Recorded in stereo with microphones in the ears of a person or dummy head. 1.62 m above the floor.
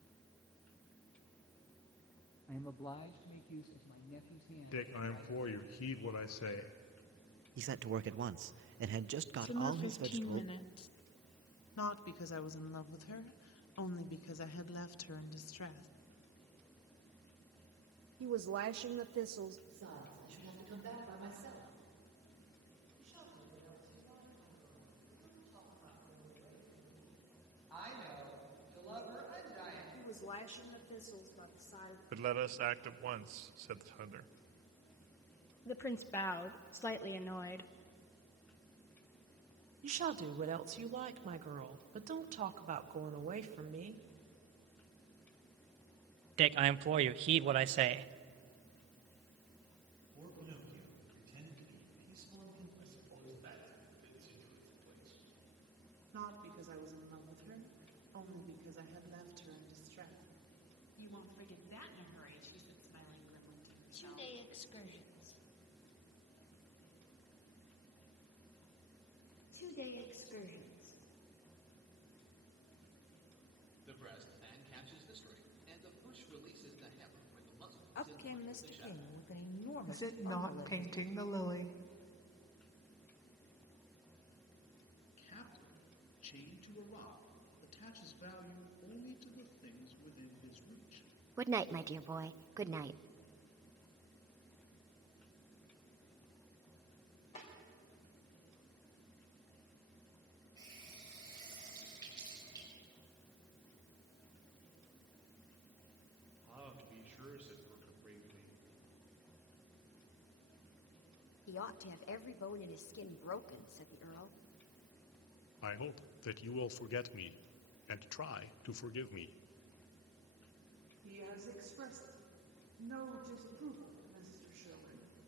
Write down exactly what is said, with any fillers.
I am obliged to make use of my nephew's hand. Dick, I implore you, heed what I say. He set to work at once and had just got all his vegetables. Not because I was in love with her, only because I had left her in distress. He was lashing the thistles. Besides, I should have to come back by myself. I know. To love her, I die. He was lashing the thistles by the side. But let us act at once, said the hunter. The prince bowed, slightly annoyed. You shall do what else you like, my girl, but don't talk about going away from me. Dick, I implore you, heed what I say. Poor Pinocchio pretended to be peaceful and complicit. What was that that fits into his place? Not because I was in love with her, only because I had left her in distress. You won't forget that in a hurry, she said, smiling grimly to herself. Two-day excursions. Two-day excursions. The breast fan catches the string, and the push releases the hammer when the muzzle. Up came Mister King with an enormous. Is it not painting the lily? Captain, chained to a rock, attaches value only to the things within his reach. Good night, my dear boy. Good night. He ought to have every bone in his skin broken, said the Earl. I hope that you will forget me and try to forgive me. He has expressed no disapproval, Mister Sherwin.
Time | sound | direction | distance
2.5 | a man speaking | 5° left (ahead or behind) | 0.6 m
4.7 | a man speaking | 80° left | 0.6 m
7.6 | a man speaking | 60° right (ahead or behind) | 0.5 m
9.4 | a woman speaking | 30° left (ahead or behind) | 0.9 m
11.8 | a woman speaking | 85° left | 0.8 m
18.2 | a woman speaking | 60° right (ahead or behind) | 0.5 m
19.7 | a woman speaking | 80° right | 5 m
23.0 | a woman speaking | 5° right (ahead or behind) | 7 m
27.7 | a woman speaking | 10° left (ahead or behind) | 8.5 m
29.9 | a woman speaking | 35° left (ahead or behind) | 1.8 m
32.1 | a man speaking | 40° right (ahead or behind) | 0.6 m
35.6 | a woman speaking | 20° left (ahead or behind) | 0.6 m
39.8 | a woman speaking | 40° right (ahead or behind) | 1.0 m
46.4 | a man speaking | 35° right (ahead or behind) | 0.5 m
50.1 | a man speaking | 20° right (ahead or behind) | 7.5 m
52.8 | a man speaking | 45° right (ahead or behind) | 6.5 m
56.1 | a woman speaking | 55° right (ahead or behind) | 3 m
61.0 | a woman speaking | 80° left | 3 m
63.9 | a woman speaking | 30° left (ahead or behind) | 1.6 m
69.5 | a woman speaking | 50° left (ahead or behind) | 1.0 m
73.9 | a man speaking | 5° left (ahead or behind) | 3.5 m
78.0 | a woman speaking | 55° left (ahead or behind) | 0.9 m
79.9 | a woman speaking | 15° left (ahead or behind) | 1.1 m
85.2 | a man speaking | 45° left (ahead or behind) | 2.5 m
91.4 | a woman speaking | 15° right (ahead or behind) | 0.6 m
97.3 | a snare drum | 40° left (ahead or behind) | 3.5 m
100.6 | a running tap | 15° left (ahead or behind) | 5.5 m
106.5 | a man speaking | 10° right (ahead or behind) | 2.5 m
111.5 | a woman speaking | 65° left (ahead or behind) | 0.8 m
115.6 | a man speaking | 75° left (ahead or behind) | 0.6 m
121.0 | a woman speaking | 55° right (ahead or behind) | 3 m